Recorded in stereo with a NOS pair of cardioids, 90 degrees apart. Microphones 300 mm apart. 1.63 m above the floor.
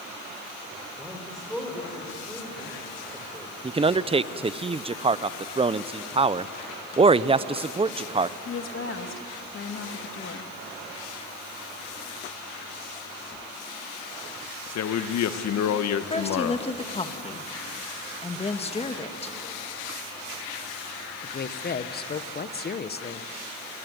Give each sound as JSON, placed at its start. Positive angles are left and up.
{"t": 1.0, "sound": "a man speaking", "azimuth_deg": 0, "distance_m": 5.0}
{"t": 3.6, "sound": "a man speaking", "azimuth_deg": -20, "distance_m": 0.7}
{"t": 8.4, "sound": "a woman speaking", "azimuth_deg": 45, "distance_m": 2.5}
{"t": 14.8, "sound": "a man speaking", "azimuth_deg": 70, "distance_m": 1.4}
{"t": 16.1, "sound": "a woman speaking", "azimuth_deg": 20, "distance_m": 1.7}
{"t": 21.2, "sound": "a woman speaking", "azimuth_deg": 30, "distance_m": 1.3}